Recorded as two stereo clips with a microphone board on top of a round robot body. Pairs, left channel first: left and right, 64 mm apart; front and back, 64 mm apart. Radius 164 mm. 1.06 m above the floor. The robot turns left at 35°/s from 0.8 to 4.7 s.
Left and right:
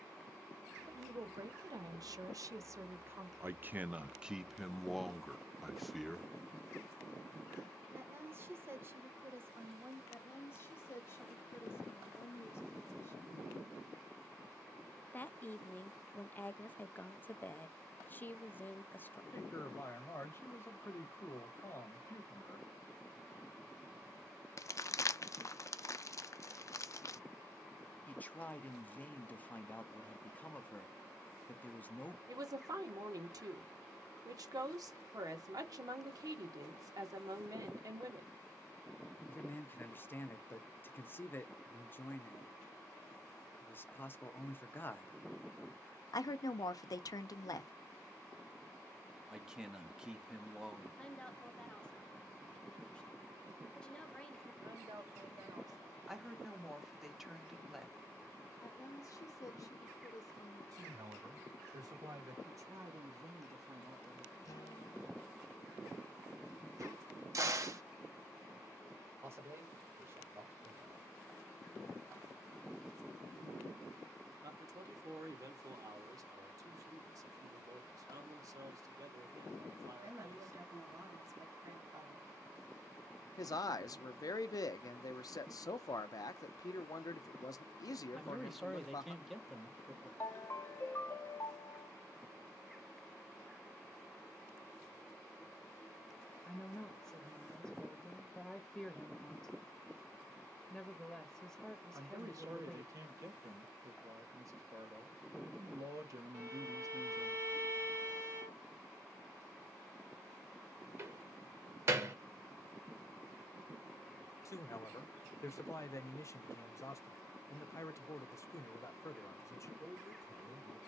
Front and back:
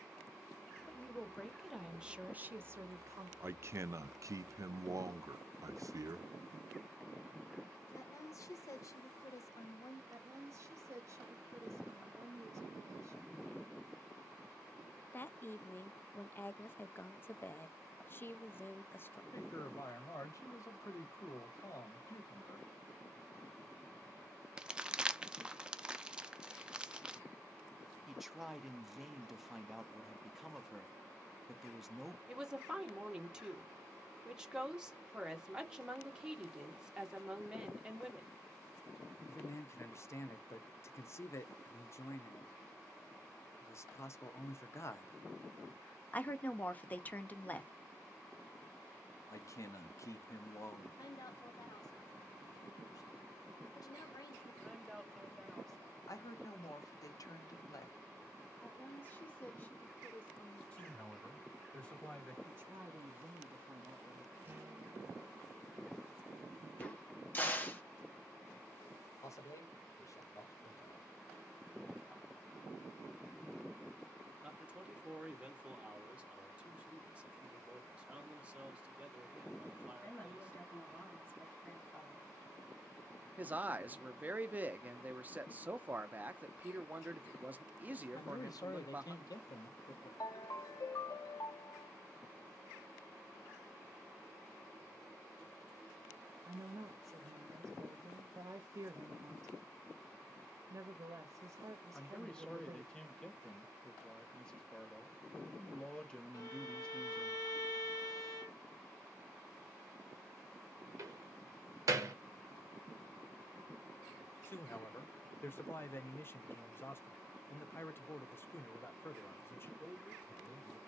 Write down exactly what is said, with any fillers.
But you will break it, I am sure, she asserted confidently. I cannot keep him longer, I fear. At last she said she would put us on one at last she said she would put us on a one year's probation. That evening, when Agnes had gone to bed, she resumed a story. Victor, by and large, he was a pretty cool, calm cucumber. He tried in vain to find out what had become of her, but there was no... It was a fine morning, too, which goes for as much among the Katydids as among men and women. Every man can understand it, but to conceive it and join it, it was possible only for God. I heard no more, for they turned and left. I cannot keep him longer. Time doubtful thou. But you know, rain. Time doubtful thou. I heard no more, for they turned and left. At last she said she would put us on the... Soon, however, their sublime Victor... He tried in vain to find out what had... Possibly, for some luck or no. After twenty-four eventful hours, our two students and Peter Bogus found themselves together again by the fireplace. Emma, you have nothing amiss, my grandfather. His eyes were very big, and they were set so far back that Peter wondered if it wasn't easier I'm for really him sorry to look behind. Can't get them. I know not, said Henry boldly, but I fear them not. Nevertheless, his heart was I'm very sorry they can't get them, replied Missus Barlow. Between law, gentlemen, do these things in. Soon, however, their supply of ammunition became exhausted, and the pirates boarded the schooner without further opposition. Overcome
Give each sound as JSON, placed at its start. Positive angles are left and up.
{"t": 0.9, "sound": "a woman speaking", "azimuth_deg": -65, "distance_m": 0.7}
{"t": 3.4, "sound": "a man speaking", "azimuth_deg": -135, "distance_m": 0.6}
{"t": 8.0, "sound": "a woman speaking", "azimuth_deg": -35, "distance_m": 0.6}
{"t": 10.1, "sound": "a woman speaking", "azimuth_deg": 140, "distance_m": 0.8}
{"t": 15.1, "sound": "a woman speaking", "azimuth_deg": 40, "distance_m": 0.5}
{"t": 19.3, "sound": "a man speaking", "azimuth_deg": 35, "distance_m": 1.0}
{"t": 24.6, "sound": "crumpling", "azimuth_deg": 110, "distance_m": 0.6}
{"t": 28.1, "sound": "a man speaking", "azimuth_deg": 100, "distance_m": 0.8}
{"t": 32.3, "sound": "a woman speaking", "azimuth_deg": -100, "distance_m": 1.5}
{"t": 39.3, "sound": "a man speaking", "azimuth_deg": 35, "distance_m": 0.8}
{"t": 46.1, "sound": "a woman speaking", "azimuth_deg": 65, "distance_m": 0.6}
{"t": 49.3, "sound": "a man speaking", "azimuth_deg": -15, "distance_m": 1.2}
{"t": 51.0, "sound": "a woman speaking", "azimuth_deg": 15, "distance_m": 1.0}
{"t": 54.6, "sound": "a woman speaking", "azimuth_deg": -85, "distance_m": 1.8}
{"t": 56.1, "sound": "a woman speaking", "azimuth_deg": -5, "distance_m": 1.2}
{"t": 58.6, "sound": "a woman speaking", "azimuth_deg": 55, "distance_m": 0.8}
{"t": 60.7, "sound": "a man speaking", "azimuth_deg": -70, "distance_m": 2.0}
{"t": 62.4, "sound": "a man speaking", "azimuth_deg": -130, "distance_m": 1.4}
{"t": 64.5, "sound": "a guitar", "azimuth_deg": 125, "distance_m": 1.0}
{"t": 66.8, "sound": "a crack", "azimuth_deg": -60, "distance_m": 1.2}
{"t": 69.2, "sound": "a man speaking", "azimuth_deg": -40, "distance_m": 1.3}
{"t": 74.4, "sound": "a man speaking", "azimuth_deg": -110, "distance_m": 1.5}
{"t": 80.0, "sound": "a woman speaking", "azimuth_deg": -60, "distance_m": 2.0}
{"t": 83.4, "sound": "a man speaking", "azimuth_deg": 115, "distance_m": 0.5}
{"t": 88.1, "sound": "a man speaking", "azimuth_deg": -5, "distance_m": 1.0}
{"t": 90.2, "sound": "a ringtone", "azimuth_deg": 35, "distance_m": 0.6}
{"t": 96.5, "sound": "a woman speaking", "azimuth_deg": 170, "distance_m": 0.9}
{"t": 101.9, "sound": "a man speaking", "azimuth_deg": -75, "distance_m": 1.4}
{"t": 106.3, "sound": "a violin", "azimuth_deg": -30, "distance_m": 1.0}
{"t": 111.0, "sound": "a door slam", "azimuth_deg": -140, "distance_m": 0.8}
{"t": 114.5, "sound": "a man speaking", "azimuth_deg": 50, "distance_m": 0.8}
{"t": 119.8, "sound": "a man speaking", "azimuth_deg": -65, "distance_m": 2.0}